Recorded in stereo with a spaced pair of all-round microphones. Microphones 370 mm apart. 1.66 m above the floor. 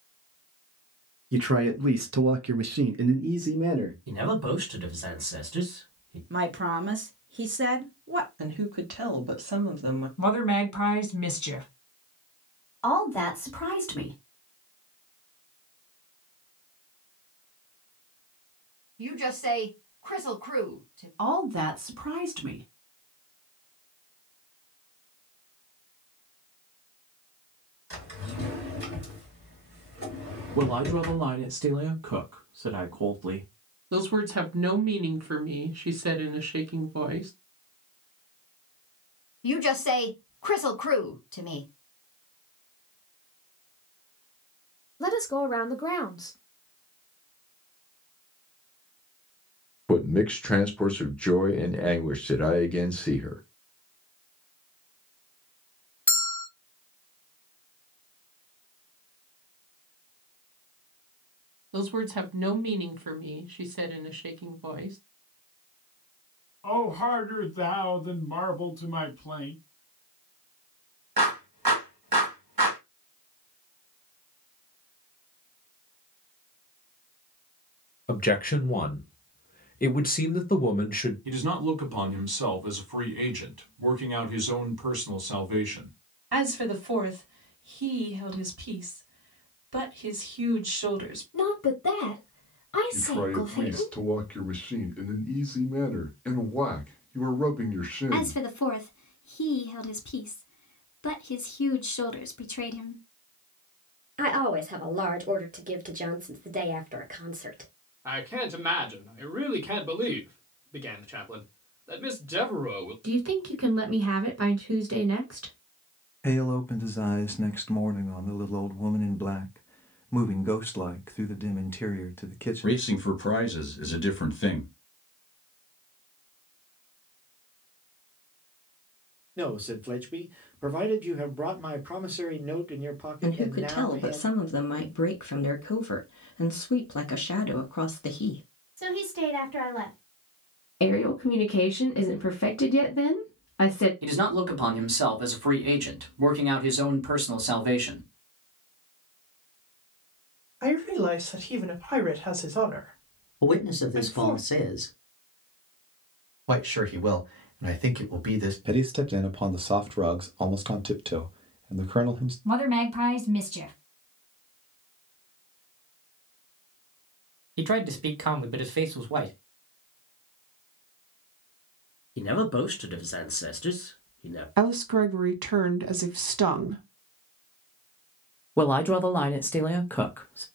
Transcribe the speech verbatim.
You try at least to walk your machine in an easy manner. He never boasted of his ancestors. He... My promise, he said. What? And who could tell but some of them were... Mother Magpie's mischief. All that surprised me. You just say, Crizzle Crew. To... All that surprised me. Well, I draw the line at stealing a cook, said I coldly. Those words have no meaning for me, she said in a shaking voice. You just say, Crizzle Crew, to me. Let us go around the grounds. What mixed transports of joy and anguish did I again see her. Those words have no meaning for me, she said in a shaking voice. Oh, harder thou than marble to my plaint. Objection one. It would seem that the woman should... He does not look upon himself as a free agent, working out his own personal salvation. As for the fourth, he held his peace, but his huge shoulders... Not but that. I say, you try at least to walk your machine in an easy manner. In a whack, you are rubbing your shin. As for the fourth, he held his peace, but his huge shoulders betrayed him. I always have a large order to give to Johnson's the day after a concert. I can't imagine, I really can't believe, began the chaplain, that Miss Devereux will... Do you think you can let me have it by Tuesday next? Hale opened his eyes next morning on the little old woman in black, moving ghost-like through the dim interior to the kitchen. Racing for prizes is a different thing. No, said Fletchby, provided you have brought my promissory note in your pocket. And who and could tell but some of them might break from their covert and sweep like a shadow across the heath. So he stayed after I left. Aerial communication isn't perfected yet, then? I said... He does not look upon himself as a free agent, working out his own personal salvation. I realize that even a pirate has his honor. A witness of this fall says... Quite sure he will. And I think it will be this... Hetty stepped in upon the soft rugs, almost on tiptoe, and the colonel himself... Mother Magpie's mischief. He tried to speak calmly, but his face was white. He never boasted of his ancestors. He never... Alice Gregory turned as if stung. Well, I draw the line at stealing a cook.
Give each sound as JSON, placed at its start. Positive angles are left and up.
{"t": 1.3, "sound": "a man speaking", "side_deg": -40, "distance_m": 0.9}
{"t": 4.1, "sound": "a man speaking", "side_deg": -85, "distance_m": 1.4}
{"t": 6.3, "sound": "a woman speaking", "side_deg": -30, "distance_m": 0.5}
{"t": 8.4, "sound": "a woman speaking", "side_deg": -85, "distance_m": 0.8}
{"t": 10.2, "sound": "a woman speaking", "side_deg": 50, "distance_m": 0.8}
{"t": 12.8, "sound": "a woman speaking", "side_deg": 5, "distance_m": 1.2}
{"t": 19.0, "sound": "a woman speaking", "side_deg": -70, "distance_m": 1.4}
{"t": 21.2, "sound": "a woman speaking", "side_deg": -45, "distance_m": 0.7}
{"t": 27.9, "sound": "a drawer", "side_deg": -35, "distance_m": 1.7}
{"t": 30.6, "sound": "a woman speaking", "side_deg": -70, "distance_m": 0.7}
{"t": 33.9, "sound": "a woman speaking", "side_deg": -45, "distance_m": 0.8}
{"t": 39.4, "sound": "a woman speaking", "side_deg": 65, "distance_m": 0.7}
{"t": 45.0, "sound": "a woman speaking", "side_deg": 10, "distance_m": 0.6}
{"t": 49.9, "sound": "a man speaking", "side_deg": 5, "distance_m": 0.6}
{"t": 56.1, "sound": "a bell", "side_deg": 5, "distance_m": 1.3}
{"t": 61.7, "sound": "a woman speaking", "side_deg": -70, "distance_m": 0.7}
{"t": 66.6, "sound": "a man speaking", "side_deg": 75, "distance_m": 1.1}
{"t": 71.2, "sound": "a clap", "side_deg": -65, "distance_m": 1.5}
{"t": 78.1, "sound": "a man speaking", "side_deg": 25, "distance_m": 0.6}
{"t": 81.2, "sound": "a man speaking", "side_deg": -80, "distance_m": 1.3}
{"t": 86.3, "sound": "a woman speaking", "side_deg": -90, "distance_m": 1.3}
{"t": 91.3, "sound": "a woman speaking", "side_deg": 55, "distance_m": 0.7}
{"t": 92.9, "sound": "a man speaking", "side_deg": 5, "distance_m": 1.1}
{"t": 98.1, "sound": "a woman speaking", "side_deg": 50, "distance_m": 0.7}
{"t": 104.2, "sound": "a woman speaking", "side_deg": -20, "distance_m": 0.8}
{"t": 108.0, "sound": "a man speaking", "side_deg": -5, "distance_m": 1.0}
{"t": 113.0, "sound": "a woman speaking", "side_deg": -40, "distance_m": 1.0}
{"t": 116.2, "sound": "a man speaking", "side_deg": 5, "distance_m": 0.5}
{"t": 122.6, "sound": "a man speaking", "side_deg": 35, "distance_m": 0.6}
{"t": 129.4, "sound": "a man speaking", "side_deg": -5, "distance_m": 0.9}
{"t": 133.2, "sound": "a woman speaking", "side_deg": 50, "distance_m": 0.5}
{"t": 138.8, "sound": "a woman speaking", "side_deg": -65, "distance_m": 1.2}
{"t": 140.8, "sound": "a woman speaking", "side_deg": 45, "distance_m": 0.6}
{"t": 144.0, "sound": "a man speaking", "side_deg": -85, "distance_m": 1.0}
{"t": 150.6, "sound": "a woman speaking", "side_deg": -5, "distance_m": 1.2}
{"t": 153.4, "sound": "a man speaking", "side_deg": 65, "distance_m": 0.8}
{"t": 156.5, "sound": "a man speaking", "side_deg": -70, "distance_m": 1.0}
{"t": 158.7, "sound": "a man speaking", "side_deg": -15, "distance_m": 0.6}
{"t": 162.4, "sound": "a woman speaking", "side_deg": -15, "distance_m": 1.3}
{"t": 167.6, "sound": "a man speaking", "side_deg": -75, "distance_m": 0.7}
{"t": 172.2, "sound": "a man speaking", "side_deg": 35, "distance_m": 0.6}
{"t": 174.6, "sound": "a woman speaking", "side_deg": -70, "distance_m": 0.5}
{"t": 178.6, "sound": "a woman speaking", "side_deg": 5, "distance_m": 0.5}